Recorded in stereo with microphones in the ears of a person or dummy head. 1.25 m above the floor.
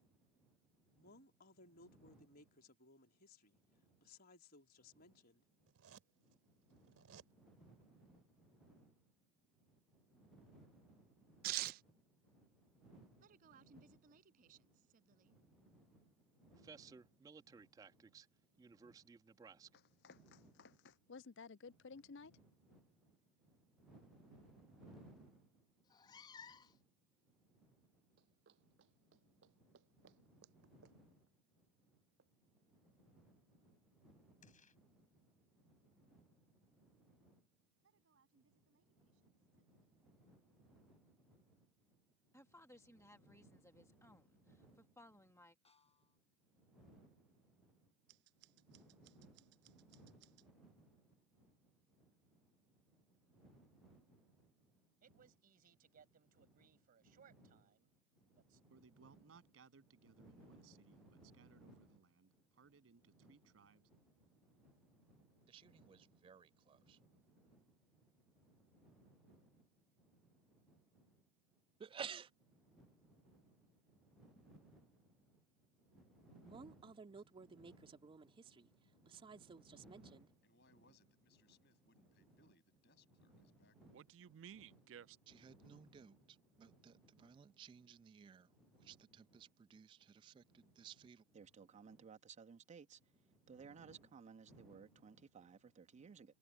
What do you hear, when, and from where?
1.0 s a woman speaking: 55° left (ahead or behind)
5.7 s a zipper: 85° right
11.4 s tearing paper: 60° right (ahead or behind)
13.2 s a woman speaking: 50° right (ahead or behind)
16.5 s a man speaking: 20° right (ahead or behind)
19.7 s running footsteps: 65° left (ahead or behind); by 21.0 s 75° left (ahead or behind)
21.1 s a woman speaking: 65° left (ahead or behind)
25.8 s a cat meowing: 20° left (ahead or behind)
28.2 s running footsteps: 60° right (ahead or behind); by 32.3 s 65° right (ahead or behind)
34.4 s a gunshot: 45° left (ahead or behind)
37.8 s a woman speaking: 85° right
42.3 s a woman speaking: 10° left (ahead or behind)
45.6 s a snare drum: 35° left (ahead or behind)
48.1 s scissors: 70° right (ahead or behind)
55.0 s a man speaking: 50° right (ahead or behind)
58.7 s a man speaking: 85° right
65.5 s a man speaking: 25° right (ahead or behind)
71.8 s a sneeze: 30° right (ahead or behind)
76.4 s a woman speaking: 30° right (ahead or behind)
80.4 s a man speaking: 65° left (ahead or behind)
83.9 s a man speaking: 75° right (ahead or behind)
85.3 s a man speaking: 25° right (ahead or behind)
91.3 s a man speaking: 40° right (ahead or behind)